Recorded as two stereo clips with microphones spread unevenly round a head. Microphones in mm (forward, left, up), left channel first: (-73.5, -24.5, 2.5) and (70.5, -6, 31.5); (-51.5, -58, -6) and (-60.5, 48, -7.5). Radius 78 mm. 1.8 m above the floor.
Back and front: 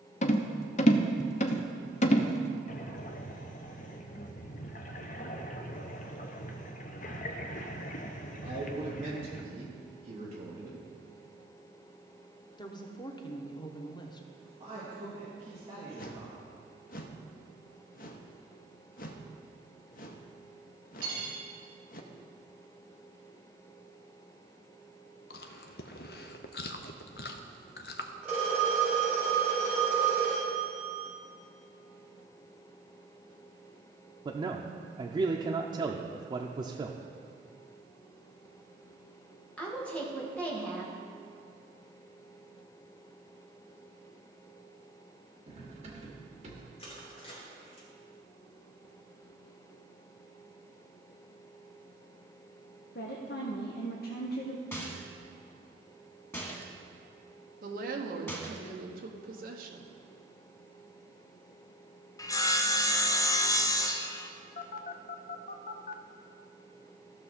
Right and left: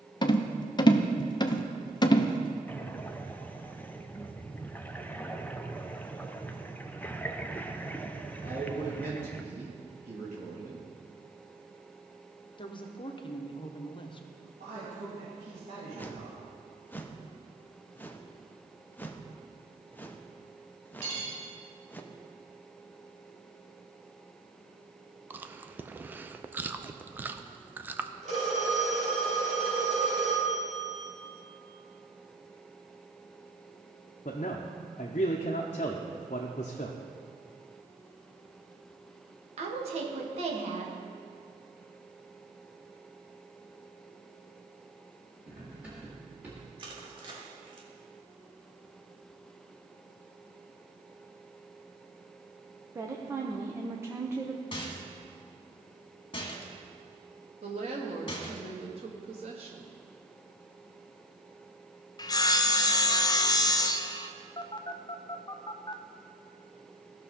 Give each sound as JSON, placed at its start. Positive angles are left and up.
{"t": 0.2, "sound": "a rattle", "azimuth_deg": -130, "distance_m": 0.7}
{"t": 2.7, "sound": "breathing", "azimuth_deg": -150, "distance_m": 0.7}
{"t": 8.4, "sound": "a man speaking", "azimuth_deg": 60, "distance_m": 3.0}
{"t": 12.6, "sound": "a woman speaking", "azimuth_deg": -110, "distance_m": 0.9}
{"t": 14.4, "sound": "a man speaking", "azimuth_deg": 75, "distance_m": 2.5}
{"t": 16.0, "sound": "a whoosh", "azimuth_deg": -150, "distance_m": 0.8}
{"t": 21.0, "sound": "cutlery clinking", "azimuth_deg": 65, "distance_m": 3.0}
{"t": 25.3, "sound": "chewing", "azimuth_deg": 165, "distance_m": 0.6}
{"t": 28.2, "sound": "a phone ringing", "azimuth_deg": 85, "distance_m": 4.5}
{"t": 34.2, "sound": "a man speaking", "azimuth_deg": -50, "distance_m": 0.6}
{"t": 39.6, "sound": "a woman speaking", "azimuth_deg": 100, "distance_m": 1.6}
{"t": 45.5, "sound": "cutlery clinking", "azimuth_deg": 20, "distance_m": 1.6}
{"t": 46.8, "sound": "crushing", "azimuth_deg": 130, "distance_m": 2.0}
{"t": 53.0, "sound": "a woman speaking", "azimuth_deg": 155, "distance_m": 0.9}
{"t": 54.7, "sound": "a rattle", "azimuth_deg": -95, "distance_m": 1.4}
{"t": 57.6, "sound": "a woman speaking", "azimuth_deg": 40, "distance_m": 1.3}
{"t": 62.2, "sound": "sawing", "azimuth_deg": -100, "distance_m": 0.6}
{"t": 64.6, "sound": "a phone buzzing", "azimuth_deg": -135, "distance_m": 0.6}